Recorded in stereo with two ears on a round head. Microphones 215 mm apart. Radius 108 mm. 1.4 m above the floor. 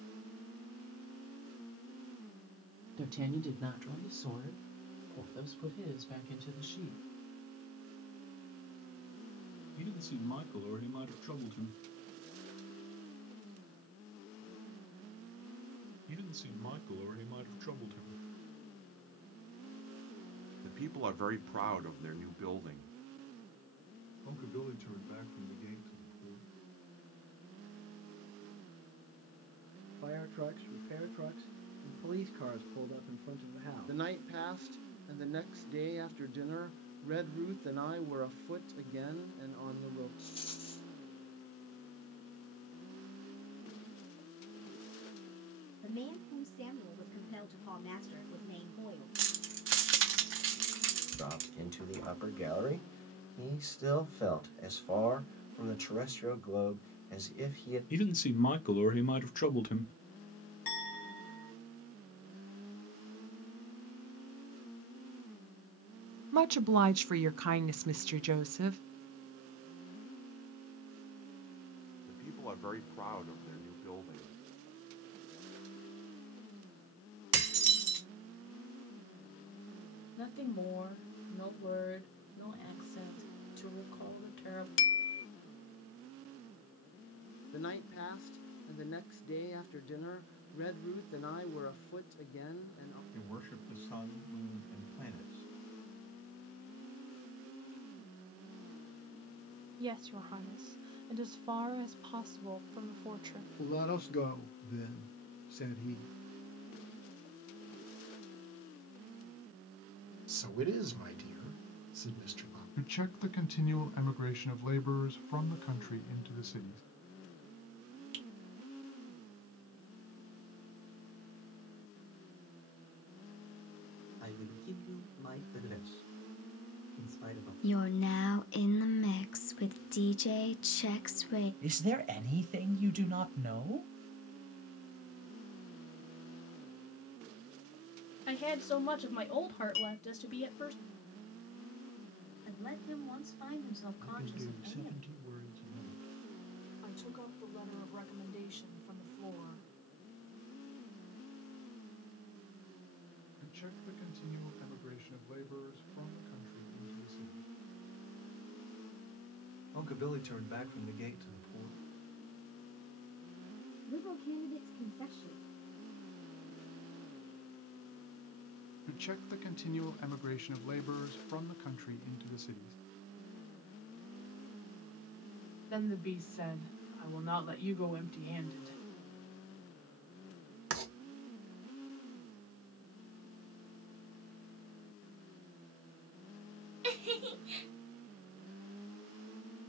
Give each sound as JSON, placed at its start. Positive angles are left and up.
{"t": 3.0, "sound": "a woman speaking", "side_deg": -25, "distance_m": 0.6}
{"t": 9.8, "sound": "a man speaking", "side_deg": 60, "distance_m": 1.8}
{"t": 16.1, "sound": "a man speaking", "side_deg": -50, "distance_m": 0.9}
{"t": 20.6, "sound": "a man speaking", "side_deg": -50, "distance_m": 0.6}
{"t": 24.2, "sound": "a man speaking", "side_deg": 40, "distance_m": 2.5}
{"t": 30.0, "sound": "a man speaking", "side_deg": -50, "distance_m": 0.5}
{"t": 33.9, "sound": "a man speaking", "side_deg": -45, "distance_m": 0.6}
{"t": 40.2, "sound": "a rattle", "side_deg": 25, "distance_m": 1.0}
{"t": 45.8, "sound": "a woman speaking", "side_deg": 60, "distance_m": 2.0}
{"t": 49.1, "sound": "keys jangling", "side_deg": -55, "distance_m": 0.6}
{"t": 51.2, "sound": "a man speaking", "side_deg": 15, "distance_m": 1.7}
{"t": 57.9, "sound": "a man speaking", "side_deg": 35, "distance_m": 0.7}
{"t": 60.7, "sound": "a clink", "side_deg": 40, "distance_m": 1.3}
{"t": 66.3, "sound": "a woman speaking", "side_deg": -65, "distance_m": 0.5}
{"t": 72.1, "sound": "a man speaking", "side_deg": 10, "distance_m": 0.8}
{"t": 77.3, "sound": "dishes clattering", "side_deg": -65, "distance_m": 1.6}
{"t": 80.2, "sound": "a woman speaking", "side_deg": 50, "distance_m": 1.8}
{"t": 84.8, "sound": "a bell", "side_deg": 50, "distance_m": 0.5}
{"t": 87.5, "sound": "a man speaking", "side_deg": 55, "distance_m": 0.6}
{"t": 93.1, "sound": "a man speaking", "side_deg": 10, "distance_m": 1.7}
{"t": 99.8, "sound": "a woman speaking", "side_deg": -20, "distance_m": 0.6}
{"t": 103.6, "sound": "a man speaking", "side_deg": 40, "distance_m": 0.6}
{"t": 110.3, "sound": "a man speaking", "side_deg": -65, "distance_m": 1.5}
{"t": 112.8, "sound": "a man speaking", "side_deg": 80, "distance_m": 1.0}
{"t": 118.1, "sound": "a finger snap", "side_deg": -45, "distance_m": 1.3}
{"t": 124.2, "sound": "a man speaking", "side_deg": 25, "distance_m": 1.7}
{"t": 127.6, "sound": "a woman speaking", "side_deg": 50, "distance_m": 0.5}
{"t": 131.6, "sound": "a man speaking", "side_deg": -35, "distance_m": 1.0}
{"t": 138.3, "sound": "a woman speaking", "side_deg": 30, "distance_m": 1.3}
{"t": 139.8, "sound": "a clink", "side_deg": 55, "distance_m": 2.5}
{"t": 142.4, "sound": "a woman speaking", "side_deg": 40, "distance_m": 3.0}
{"t": 144.0, "sound": "a man speaking", "side_deg": -35, "distance_m": 1.0}
{"t": 146.8, "sound": "a woman speaking", "side_deg": 25, "distance_m": 2.0}
{"t": 153.4, "sound": "a man speaking", "side_deg": 45, "distance_m": 2.0}
{"t": 159.7, "sound": "a man speaking", "side_deg": 50, "distance_m": 1.6}
{"t": 163.9, "sound": "a woman speaking", "side_deg": 20, "distance_m": 2.5}
{"t": 168.9, "sound": "a man speaking", "side_deg": 80, "distance_m": 0.6}
{"t": 175.7, "sound": "a woman speaking", "side_deg": 40, "distance_m": 2.5}
{"t": 180.7, "sound": "writing", "side_deg": -60, "distance_m": 1.4}
{"t": 186.8, "sound": "a giggle", "side_deg": -25, "distance_m": 1.2}